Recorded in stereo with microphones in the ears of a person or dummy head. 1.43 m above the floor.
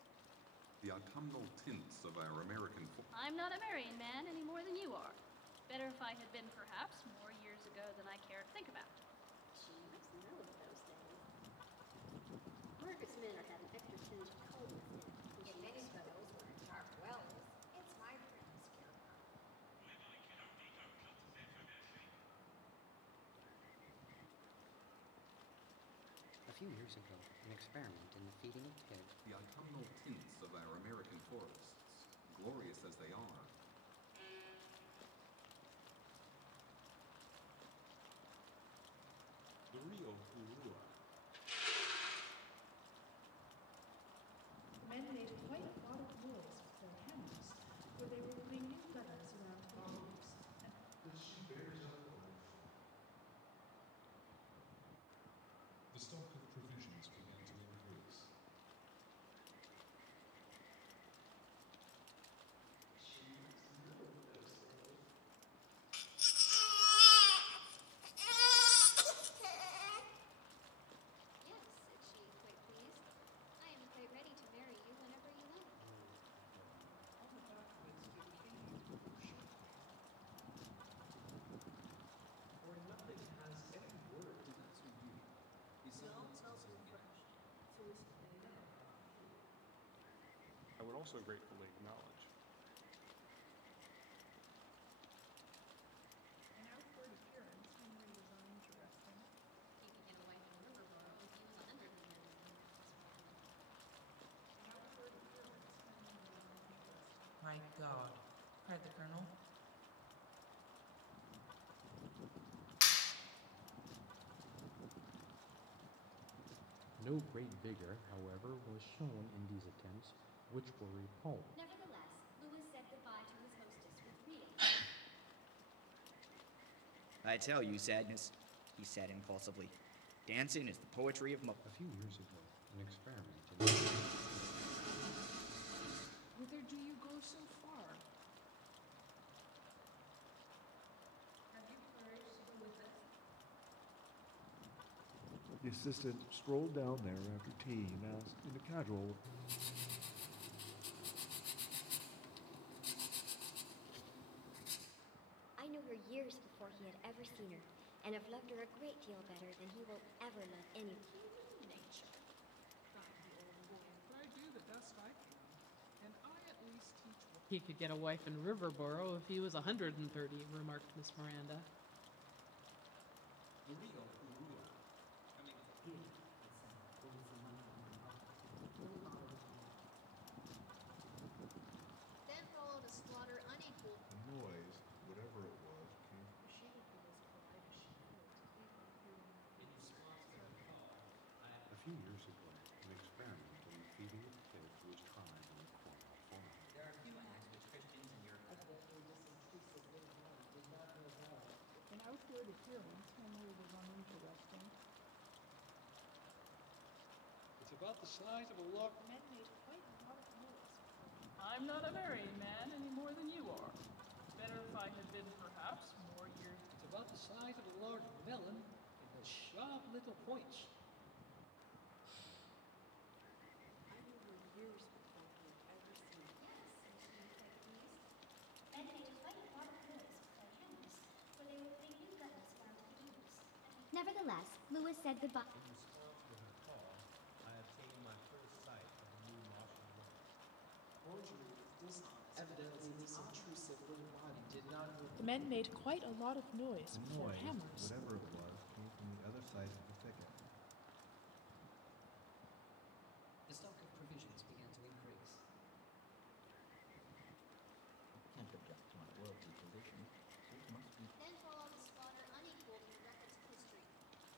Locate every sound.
0.8 s a man speaking: 75° right (ahead or behind), 1.0 m
3.1 s a woman speaking: centre (ahead or behind), 0.8 m
9.5 s a woman speaking: 15° left (ahead or behind), 3.5 m
15.4 s a woman speaking: 10° right (ahead or behind), 4.5 m
19.8 s whispering: 15° right (ahead or behind), 3 m
26.5 s a man speaking: 55° left (ahead or behind), 0.8 m
29.2 s a man speaking: 75° right (ahead or behind), 1.8 m
34.1 s a violin: 40° right (ahead or behind), 1.5 m
39.7 s a man speaking: 45° right (ahead or behind), 1.4 m
41.3 s crushing: 10° right (ahead or behind), 8 m
44.8 s a woman speaking: 40° left (ahead or behind), 2.0 m
49.7 s a man speaking: 5° left (ahead or behind), 9 m
55.9 s a man speaking: 30° left (ahead or behind), 8 m
62.9 s a woman speaking: centre (ahead or behind), 9.5 m
65.9 s a baby crying: 45° left (ahead or behind), 1.5 m
71.4 s a woman speaking: 40° left (ahead or behind), 1.5 m
75.7 s a man speaking: 80° right, 3.5 m
77.2 s a woman speaking: 10° right (ahead or behind), 6.5 m
82.6 s a man speaking: centre (ahead or behind), 4.5 m
84.4 s a man speaking: 15° left (ahead or behind), 2 m
86.0 s a woman speaking: 20° right (ahead or behind), 3.5 m
88.1 s a man speaking: 10° right (ahead or behind), 7 m
90.8 s a man speaking: 25° right (ahead or behind), 0.5 m
96.6 s a woman speaking: 15° right (ahead or behind), 2 m
99.8 s a woman speaking: 70° right (ahead or behind), 4 m
104.5 s a woman speaking: 55° right (ahead or behind), 9.5 m
107.4 s a woman speaking: 75° right (ahead or behind), 1.6 m
112.8 s a clap: 75° left (ahead or behind), 0.9 m
117.0 s a man speaking: 35° right (ahead or behind), 0.5 m
121.5 s a woman speaking: 35° right (ahead or behind), 6 m
124.6 s a gasp: 25° right (ahead or behind), 0.6 m
127.2 s a man speaking: 55° right (ahead or behind), 0.5 m
131.6 s a man speaking: 35° right (ahead or behind), 1.1 m
133.6 s a drill: 50° right (ahead or behind), 3.5 m
136.3 s a woman speaking: 10° left (ahead or behind), 1.6 m
141.5 s a woman speaking: 65° right (ahead or behind), 9.5 m
145.6 s a man speaking: 10° left (ahead or behind), 0.5 m
149.2 s writing: 25° left (ahead or behind), 2.5 m
153.8 s a squeak: 40° left (ahead or behind), 3 m
155.6 s a woman speaking: 10° right (ahead or behind), 1.1 m
161.1 s a woman speaking: 65° right (ahead or behind), 4.5 m
164.1 s a woman speaking: 70° right (ahead or behind), 1.4 m
167.5 s a woman speaking: 10° left (ahead or behind), 0.6 m
173.6 s a man speaking: 35° left (ahead or behind), 3 m
175.8 s a man speaking: 20° right (ahead or behind), 4 m
182.3 s a woman speaking: 65° left (ahead or behind), 1.1 m
184.1 s a man speaking: 50° left (ahead or behind), 1.8 m
186.4 s a woman speaking: 20° right (ahead or behind), 4 m
189.6 s a man speaking: 60° right (ahead or behind), 7.5 m
191.7 s a man speaking: 45° right (ahead or behind), 0.9 m
196.7 s a man speaking: 20° right (ahead or behind), 7 m
198.5 s a woman speaking: 35° left (ahead or behind), 5 m
201.9 s a woman speaking: 40° right (ahead or behind), 0.6 m
207.6 s a man speaking: 50° left (ahead or behind), 1.0 m
209.0 s a woman speaking: 30° left (ahead or behind), 1.5 m
211.4 s a woman speaking: 20° left (ahead or behind), 1.1 m
216.7 s a man speaking: 60° right (ahead or behind), 2 m
222.0 s breathing: 30° right (ahead or behind), 2 m
223.9 s a woman speaking: 50° right (ahead or behind), 2.5 m
226.4 s a woman speaking: 60° right (ahead or behind), 6.5 m
228.7 s a woman speaking: 20° left (ahead or behind), 10 m
233.9 s a woman speaking: 60° left (ahead or behind), 0.6 m
235.5 s a man speaking: 50° right (ahead or behind), 1.2 m
241.0 s a woman speaking: 25° left (ahead or behind), 3.5 m
242.4 s a woman speaking: 45° right (ahead or behind), 2.5 m
245.2 s a woman speaking: 35° left (ahead or behind), 0.6 m
246.9 s a man speaking: 80° right, 0.7 m
253.5 s a man speaking: 35° left (ahead or behind), 2.5 m
258.1 s a man speaking: 30° left (ahead or behind), 0.9 m
261.2 s a woman speaking: 15° left (ahead or behind), 3.5 m